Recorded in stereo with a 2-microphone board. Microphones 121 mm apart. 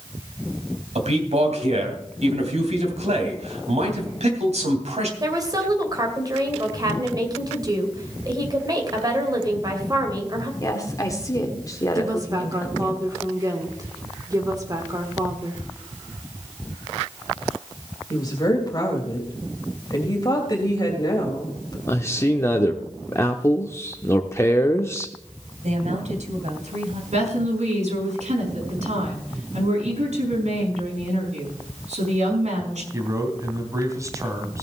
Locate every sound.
0.9 s a man speaking: 65° right (ahead or behind), 3 m
5.2 s a woman speaking: 35° right (ahead or behind), 2.5 m
10.6 s a woman speaking: 30° left (ahead or behind), 1.5 m
11.9 s a woman speaking: 30° right (ahead or behind), 1.5 m
18.1 s a woman speaking: 35° left (ahead or behind), 3 m
21.9 s a man speaking: 25° left (ahead or behind), 0.8 m
25.6 s a woman speaking: 70° right (ahead or behind), 2.5 m
27.1 s a woman speaking: 70° right (ahead or behind), 5.5 m
32.9 s a man speaking: 25° right (ahead or behind), 3 m